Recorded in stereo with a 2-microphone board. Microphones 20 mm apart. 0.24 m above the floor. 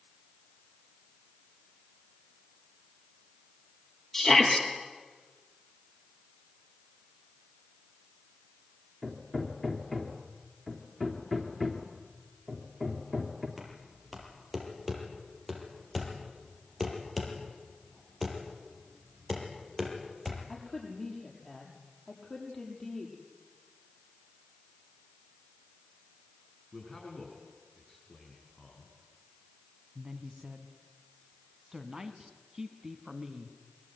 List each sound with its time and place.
4.1 s a shout: 25° left (ahead or behind), 5.5 m
9.0 s hammering: centre (ahead or behind), 3 m
13.6 s knocking: 5° left (ahead or behind), 5.5 m
20.5 s a woman speaking: 25° left (ahead or behind), 7.5 m
26.7 s a man speaking: 20° left (ahead or behind), 9 m
29.9 s a woman speaking: 25° right (ahead or behind), 2.5 m